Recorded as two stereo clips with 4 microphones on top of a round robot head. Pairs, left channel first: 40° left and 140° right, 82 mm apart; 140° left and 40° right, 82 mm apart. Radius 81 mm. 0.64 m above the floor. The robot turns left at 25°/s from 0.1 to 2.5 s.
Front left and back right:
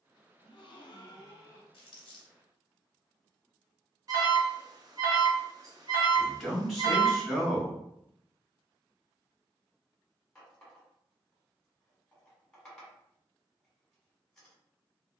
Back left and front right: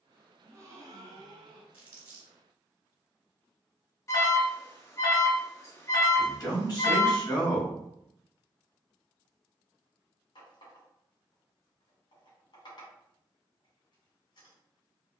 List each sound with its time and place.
0.4 s a gasp: 20° left, 0.8 m; by 1.6 s 10° right, 0.8 m
1.7 s crumpling: 30° left, 0.8 m; by 2.3 s 15° left, 0.8 m
4.1 s an alarm: 175° right, 0.9 m
6.2 s a man speaking: 130° left, 1.7 m
10.3 s a running tap: 125° left, 1.7 m